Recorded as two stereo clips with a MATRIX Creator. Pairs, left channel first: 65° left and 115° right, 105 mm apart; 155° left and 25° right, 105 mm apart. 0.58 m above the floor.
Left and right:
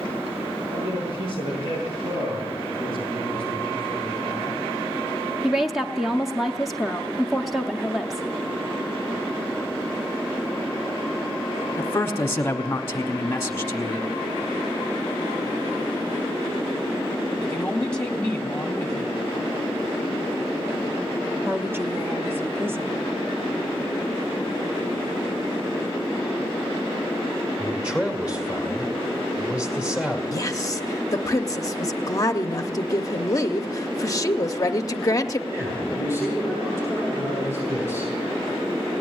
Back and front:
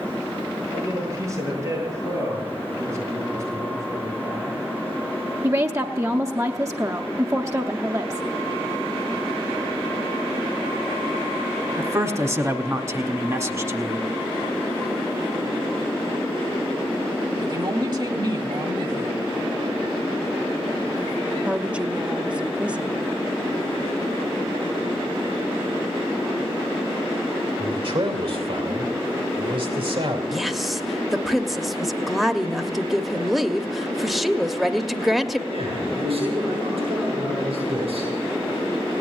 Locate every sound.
0.7 s a man speaking: 85° right, 7.5 m
5.4 s a woman speaking: 25° right, 0.6 m
11.8 s a man speaking: 20° left, 1.1 m
17.4 s a woman speaking: 10° right, 1.5 m
21.4 s a woman speaking: 80° right, 0.7 m
27.6 s a man speaking: 35° right, 2.5 m
30.3 s a woman speaking: 65° left, 0.6 m
35.5 s a man speaking: 45° right, 8.5 m